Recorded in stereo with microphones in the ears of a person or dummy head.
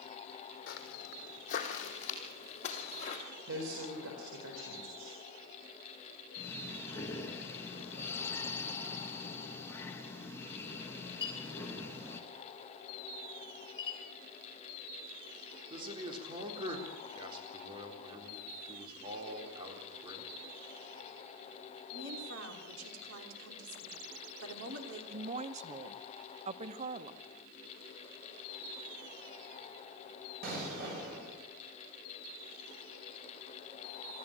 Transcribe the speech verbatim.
Those who got to take our chances. The city is conquered, gasped the royal army, who was all out of breath. Mian frowned when she declined to come to see him, but a moment later... In Moinshold, up in Harlem.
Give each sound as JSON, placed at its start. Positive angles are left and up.
{"t": 0.7, "sound": "footsteps", "side_deg": 50, "distance_m": 2.5}
{"t": 3.5, "sound": "a woman speaking", "side_deg": -80, "distance_m": 4.0}
{"t": 6.4, "sound": "breathing", "side_deg": 15, "distance_m": 1.9}
{"t": 11.2, "sound": "a clink", "side_deg": 25, "distance_m": 7.5}
{"t": 15.7, "sound": "a man speaking", "side_deg": -30, "distance_m": 4.0}
{"t": 21.9, "sound": "a woman speaking", "side_deg": -65, "distance_m": 3.5}
{"t": 25.1, "sound": "a woman speaking", "side_deg": -30, "distance_m": 0.9}
{"t": 30.4, "sound": "an explosion", "side_deg": -45, "distance_m": 6.0}